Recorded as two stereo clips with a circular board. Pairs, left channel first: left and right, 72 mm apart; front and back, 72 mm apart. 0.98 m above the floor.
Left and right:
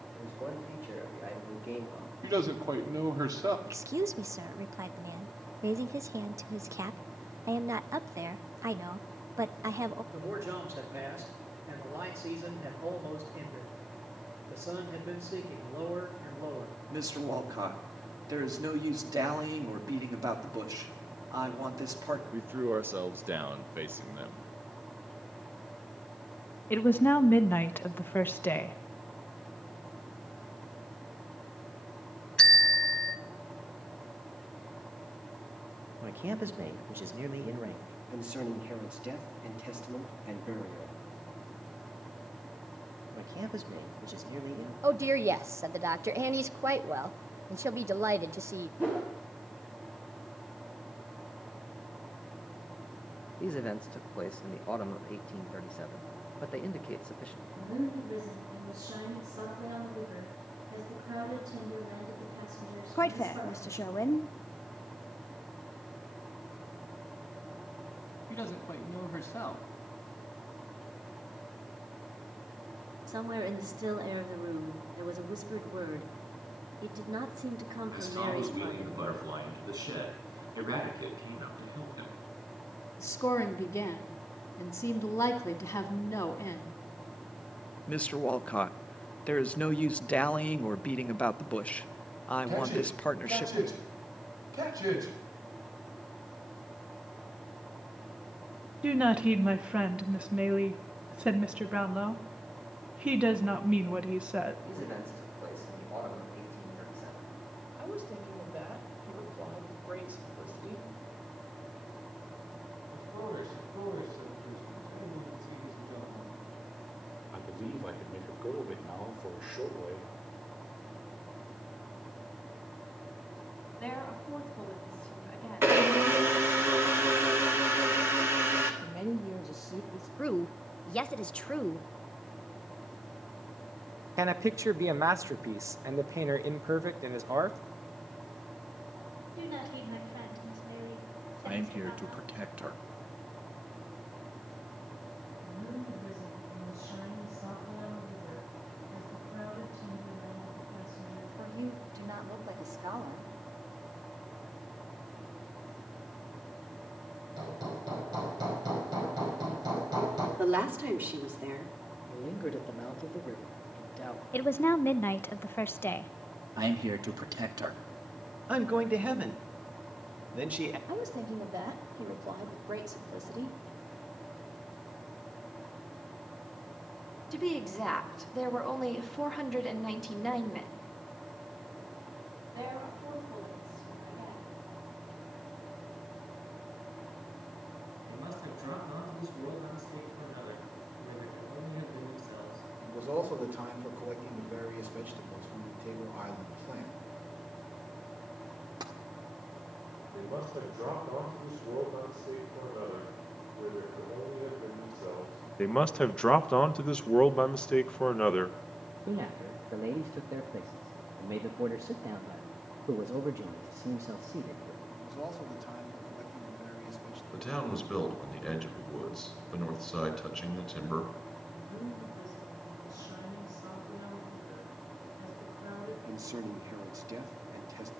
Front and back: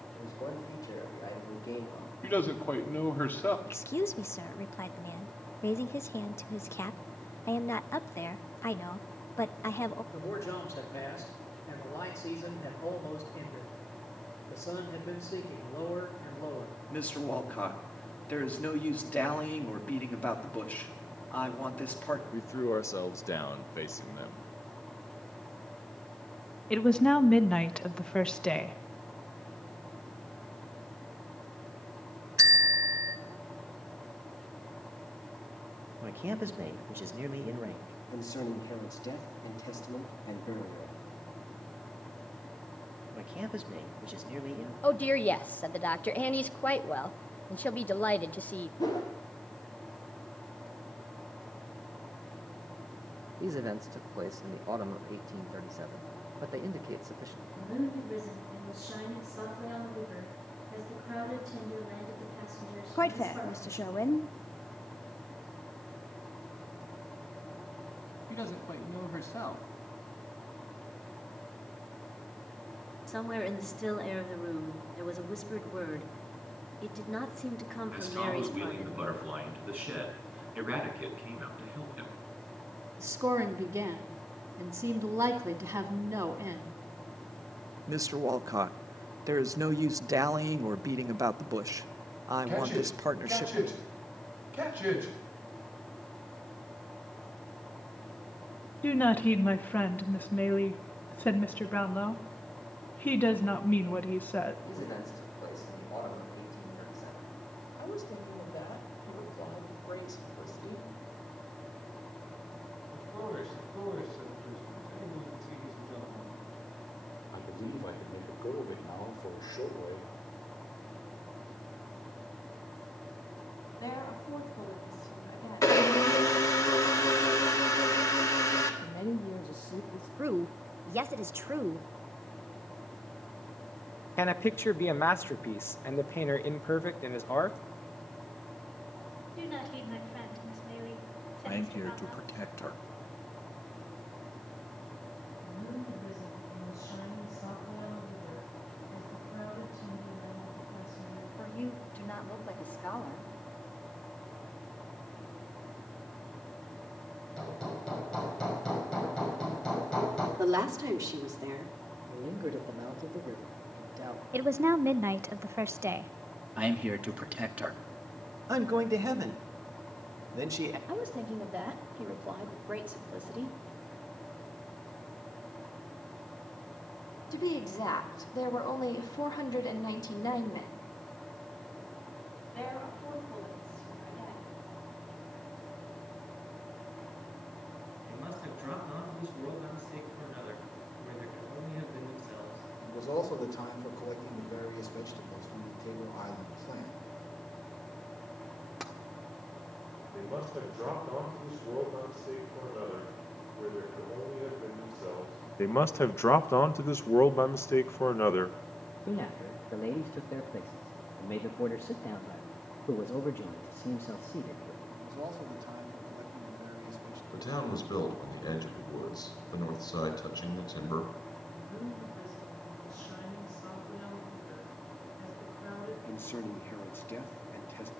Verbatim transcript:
and one future rival game hall. She doesn't quite know herself. Excuse me, sir, replied the man, raising his hand to his cap. I am not up there, I know, but I have... The war jumps had passed, and the light season had almost ended. The sun had been sinking lower and lower. Mister Walcott, there is no use dallying or beating about the bush. I want this part... We threw ourselves down, facing them. It was now midnight of the first day. My camp is made, which is nearly in range. Concerning Harold's death and testament and burial. My camp is made, which is nearly in... Oh dear, yes, said the doctor. Annie's quite well, and she'll be delighted to see... These events took place in the autumn of eighteen thirty-seven, but they indicate sufficient... The moon had risen and was shining softly on the river as the crowded tender landed the passengers... Quite fair, Mister Sherwin. She doesn't quite know herself. Somewhere in the still air of the room, there was a whispered word. It did not seem to come from Mary's pocket. As Tom was wheeling the butterfly into the shed, Eradicate came out to help him. The scoring began, and seemed likely to have no end. Mister Walcott, there is no use dallying or beating about the bush. I Catch want it. this partnership... Catch it! Catch it! Do not heed my friend, Miss Maylie, said Mister Brownlow. He does not mean what he said. These events took place in the autumn of eighteen thirty-seven. I was thinking of that, he replied with great simplicity. Of course, of course, said the prisoner. Anyone can see he's a gentleman. I believe I could make a go of it now for a short way. There a fourth bullet whistled again. Many years of sleepless through. Yes, it is true. Can a picture be a masterpiece, and the painter imperfect in his art? Do not heed my friend, Miss Maylie. I am here to protect her. The moon had risen and was shining softly on the river as the crowded tender landed the passengers. For you do not look like a scholar. The last time she was there, I lingered at the mouth of the river in doubt. It was now midnight of the first day. I am here to protect her. I'm going to heaven. Then she... I was thinking of that, he replied with great simplicity. To be exact, there were only four hundred ninety-nine men. There are four bullets again. They must have dropped off this world on stake for another, where they could only have been themselves. It was also the time for collecting the various vegetables from the Table Island plant. They must have dropped off this world on stake for another, where there could only have been themselves. They must have dropped onto this world by mistake for another. Soon after, the ladies took their places, and made the porter sit down by them, who was overjoyed to see himself seated with them. It was also the time for collecting the various vegetables. The town was built on the edge of the woods, the north side touching the timber. Concerning Harold's death and test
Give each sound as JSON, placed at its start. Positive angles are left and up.
{"t": 0.1, "sound": "a man speaking", "azimuth_deg": -30, "distance_m": 4.0}
{"t": 2.2, "sound": "a man speaking", "azimuth_deg": -60, "distance_m": 1.6}
{"t": 3.7, "sound": "a woman speaking", "azimuth_deg": -50, "distance_m": 0.7}
{"t": 10.1, "sound": "a man speaking", "azimuth_deg": -40, "distance_m": 2.5}
{"t": 16.9, "sound": "a woman speaking", "azimuth_deg": -65, "distance_m": 2.0}
{"t": 22.3, "sound": "a man speaking", "azimuth_deg": -35, "distance_m": 0.6}
{"t": 26.7, "sound": "a woman speaking", "azimuth_deg": 65, "distance_m": 0.6}
{"t": 32.4, "sound": "a bell", "azimuth_deg": 165, "distance_m": 1.2}
{"t": 36.0, "sound": "a man speaking", "azimuth_deg": -135, "distance_m": 1.2}
{"t": 38.1, "sound": "a man speaking", "azimuth_deg": -15, "distance_m": 2.5}
{"t": 43.1, "sound": "a man speaking", "azimuth_deg": -110, "distance_m": 1.5}
{"t": 44.8, "sound": "a woman speaking", "azimuth_deg": -60, "distance_m": 0.6}
{"t": 48.8, "sound": "a whoosh", "azimuth_deg": -25, "distance_m": 5.5}
{"t": 53.4, "sound": "a man speaking", "azimuth_deg": 160, "distance_m": 0.6}
{"t": 57.6, "sound": "a woman speaking", "azimuth_deg": -90, "distance_m": 8.0}
{"t": 63.0, "sound": "a woman speaking", "azimuth_deg": 45, "distance_m": 0.8}
{"t": 68.3, "sound": "a man speaking", "azimuth_deg": 40, "distance_m": 1.5}
{"t": 73.1, "sound": "a woman speaking", "azimuth_deg": -85, "distance_m": 1.8}
{"t": 77.9, "sound": "a man speaking", "azimuth_deg": -110, "distance_m": 9.0}
{"t": 83.0, "sound": "a woman speaking", "azimuth_deg": 135, "distance_m": 1.8}
{"t": 87.9, "sound": "a woman speaking", "azimuth_deg": 160, "distance_m": 0.5}
{"t": 92.5, "sound": "a man speaking", "azimuth_deg": -115, "distance_m": 6.0}
{"t": 98.8, "sound": "a woman speaking", "azimuth_deg": -30, "distance_m": 0.9}
{"t": 104.6, "sound": "a man speaking", "azimuth_deg": -35, "distance_m": 7.0}
{"t": 107.8, "sound": "a woman speaking", "azimuth_deg": -20, "distance_m": 3.0}
{"t": 112.9, "sound": "a man speaking", "azimuth_deg": -90, "distance_m": 5.5}
{"t": 117.3, "sound": "a man speaking", "azimuth_deg": -10, "distance_m": 3.5}
{"t": 123.8, "sound": "a woman speaking", "azimuth_deg": 10, "distance_m": 2.5}
{"t": 125.6, "sound": "a blender", "azimuth_deg": -35, "distance_m": 1.9}
{"t": 128.8, "sound": "a woman speaking", "azimuth_deg": 0, "distance_m": 0.9}
{"t": 130.2, "sound": "a woman speaking", "azimuth_deg": 155, "distance_m": 0.5}
{"t": 134.2, "sound": "a man speaking", "azimuth_deg": -50, "distance_m": 0.6}
{"t": 139.4, "sound": "a woman speaking", "azimuth_deg": -90, "distance_m": 3.5}
{"t": 141.4, "sound": "a man speaking", "azimuth_deg": -25, "distance_m": 0.7}
{"t": 145.4, "sound": "a woman speaking", "azimuth_deg": -50, "distance_m": 5.0}
{"t": 151.4, "sound": "a woman speaking", "azimuth_deg": -65, "distance_m": 1.9}
{"t": 157.4, "sound": "hammering", "azimuth_deg": -80, "distance_m": 5.5}
{"t": 160.4, "sound": "a woman speaking", "azimuth_deg": -150, "distance_m": 2.5}
{"t": 162.1, "sound": "a man speaking", "azimuth_deg": 165, "distance_m": 1.8}
{"t": 164.3, "sound": "a woman speaking", "azimuth_deg": 140, "distance_m": 0.5}
{"t": 166.6, "sound": "a man speaking", "azimuth_deg": -110, "distance_m": 1.6}
{"t": 168.5, "sound": "a man speaking", "azimuth_deg": -155, "distance_m": 1.4}
{"t": 170.9, "sound": "a woman speaking", "azimuth_deg": -110, "distance_m": 2.0}
{"t": 177.3, "sound": "a woman speaking", "azimuth_deg": 5, "distance_m": 1.8}
{"t": 182.5, "sound": "a woman speaking", "azimuth_deg": -80, "distance_m": 5.5}
{"t": 188.1, "sound": "a man speaking", "azimuth_deg": -115, "distance_m": 8.0}
{"t": 192.8, "sound": "a man speaking", "azimuth_deg": -25, "distance_m": 2.5}
{"t": 198.8, "sound": "tapping", "azimuth_deg": -90, "distance_m": 1.3}
{"t": 200.1, "sound": "a man speaking", "azimuth_deg": -100, "distance_m": 4.5}
{"t": 205.6, "sound": "a man speaking", "azimuth_deg": 20, "distance_m": 0.7}
{"t": 209.1, "sound": "a man speaking", "azimuth_deg": -50, "distance_m": 1.0}
{"t": 214.9, "sound": "a man speaking", "azimuth_deg": 180, "distance_m": 2.0}
{"t": 217.3, "sound": "a man speaking", "azimuth_deg": 0, "distance_m": 3.5}
{"t": 221.5, "sound": "a woman speaking", "azimuth_deg": -80, "distance_m": 10.0}
{"t": 226.1, "sound": "a man speaking", "azimuth_deg": -55, "distance_m": 1.3}